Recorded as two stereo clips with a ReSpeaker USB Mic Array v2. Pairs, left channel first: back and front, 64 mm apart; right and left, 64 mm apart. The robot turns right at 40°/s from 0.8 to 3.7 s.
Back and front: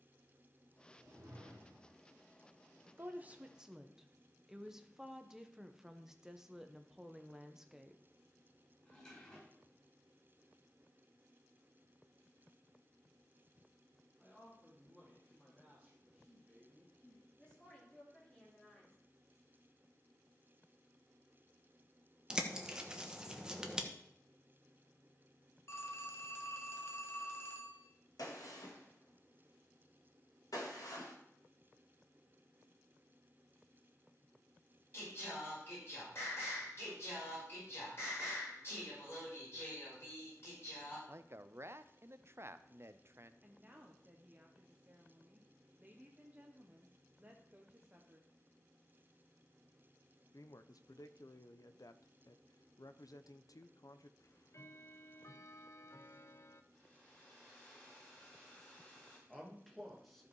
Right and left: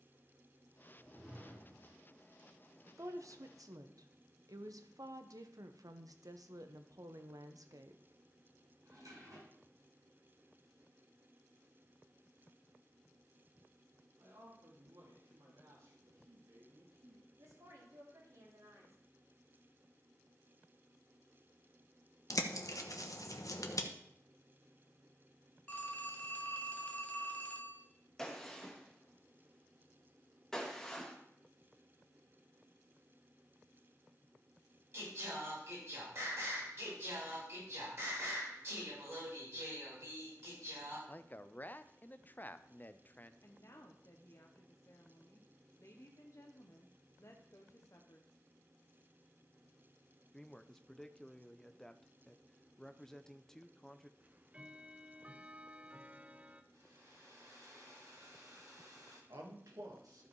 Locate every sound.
1.0 s a whoosh: 10° right, 4 m; by 1.9 s 25° left, 4 m
2.9 s a woman speaking: 50° left, 0.9 m; by 8.0 s 85° left, 0.9 m
8.8 s a drawer: 110° left, 6 m
14.2 s a man speaking: 105° left, 3 m
17.4 s a woman speaking: 105° left, 3.5 m
22.3 s a bird: 75° right, 1.0 m
25.7 s a phone ringing: 150° right, 1.4 m
28.2 s a gunshot: 170° right, 2 m
34.9 s singing: 135° left, 6.5 m
41.1 s a man speaking: 35° right, 0.6 m
43.4 s a woman speaking: 60° right, 1.0 m
50.3 s a man speaking: 175° right, 0.6 m
54.2 s ticking: 155° left, 0.6 m
56.7 s a hair dryer: 115° left, 5.5 m
59.3 s a man speaking: 95° left, 2 m